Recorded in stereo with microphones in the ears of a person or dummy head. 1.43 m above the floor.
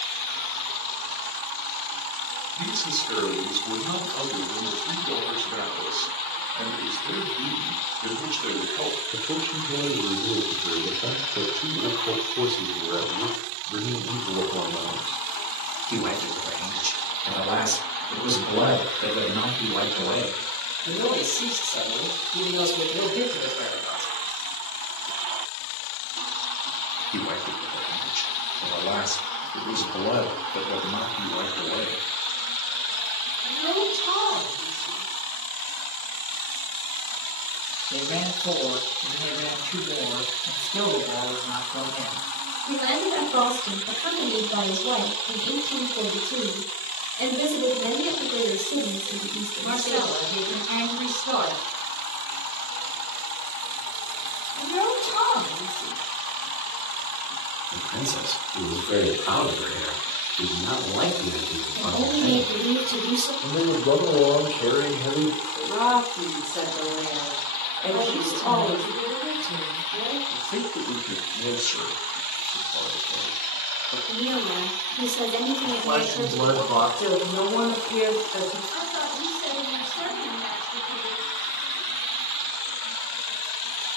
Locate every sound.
2.6 s a man speaking: 55° right (ahead or behind), 1.3 m
9.1 s a man speaking: 25° right (ahead or behind), 0.5 m
15.9 s a man speaking: 70° right (ahead or behind), 1.5 m
20.9 s a man speaking: 50° left (ahead or behind), 0.9 m
27.1 s a man speaking: 45° left (ahead or behind), 0.6 m
33.4 s a woman speaking: 65° right (ahead or behind), 1.4 m
37.9 s a man speaking: 20° left (ahead or behind), 1.4 m
42.7 s a woman speaking: 40° right (ahead or behind), 1.1 m
49.6 s a woman speaking: 70° right (ahead or behind), 1.6 m
54.6 s a woman speaking: 25° left (ahead or behind), 0.6 m
57.7 s a man speaking: 65° right (ahead or behind), 1.5 m
61.8 s a woman speaking: 80° right, 1.3 m
63.4 s a man speaking: 40° left (ahead or behind), 0.5 m
65.4 s a woman speaking: 10° left (ahead or behind), 0.7 m
67.9 s a woman speaking: 80° right, 1.2 m
70.3 s a man speaking: 45° left (ahead or behind), 0.6 m
74.1 s a woman speaking: 35° right (ahead or behind), 0.6 m
75.6 s a man speaking: 75° right (ahead or behind), 0.8 m
77.0 s a woman speaking: 45° left (ahead or behind), 0.8 m
78.7 s a woman speaking: 40° left (ahead or behind), 0.9 m